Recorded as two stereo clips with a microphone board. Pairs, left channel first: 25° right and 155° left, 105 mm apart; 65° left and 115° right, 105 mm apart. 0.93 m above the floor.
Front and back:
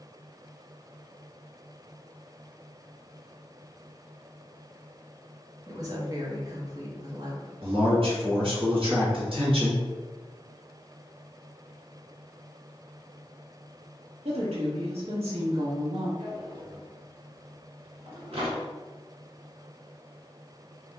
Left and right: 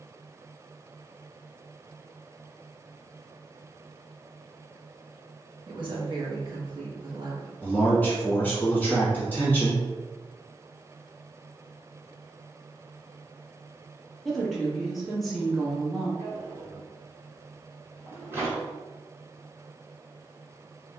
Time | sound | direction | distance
5.7 | a woman speaking | 150° right | 1.3 m
7.6 | a man speaking | 140° left | 1.7 m
14.2 | a woman speaking | 155° left | 1.3 m
16.2 | a drawer | straight behind | 1.5 m